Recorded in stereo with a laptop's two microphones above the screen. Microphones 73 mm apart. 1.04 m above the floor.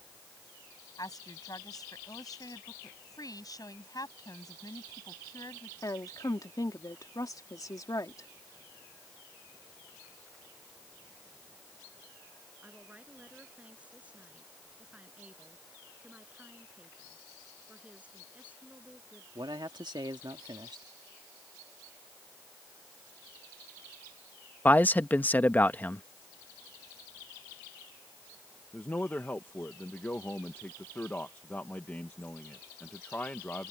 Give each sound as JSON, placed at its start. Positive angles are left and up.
{"t": 1.0, "sound": "a woman speaking", "side_deg": 60}
{"t": 5.8, "sound": "a woman speaking", "side_deg": 55}
{"t": 12.6, "sound": "a woman speaking", "side_deg": -20}
{"t": 19.4, "sound": "a man speaking", "side_deg": -85}
{"t": 24.6, "sound": "a man speaking", "side_deg": 25}
{"t": 28.7, "sound": "a man speaking", "side_deg": 25}